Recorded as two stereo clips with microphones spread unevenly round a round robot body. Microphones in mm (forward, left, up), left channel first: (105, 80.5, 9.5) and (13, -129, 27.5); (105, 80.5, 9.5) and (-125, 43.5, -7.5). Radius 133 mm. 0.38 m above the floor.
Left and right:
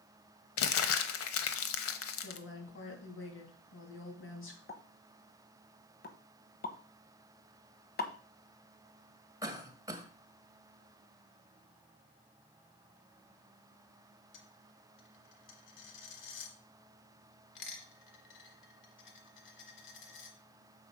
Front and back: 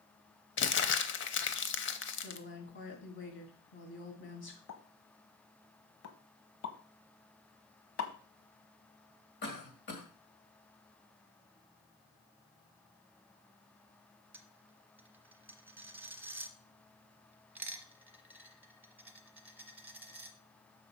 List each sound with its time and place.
0.6 s crumpling: 50° left, 0.8 m
2.2 s a woman speaking: 45° left, 2.5 m
4.7 s a pop: 20° left, 1.1 m
9.4 s a cough: 40° right, 1.8 m
14.3 s a dropped coin: 110° left, 1.2 m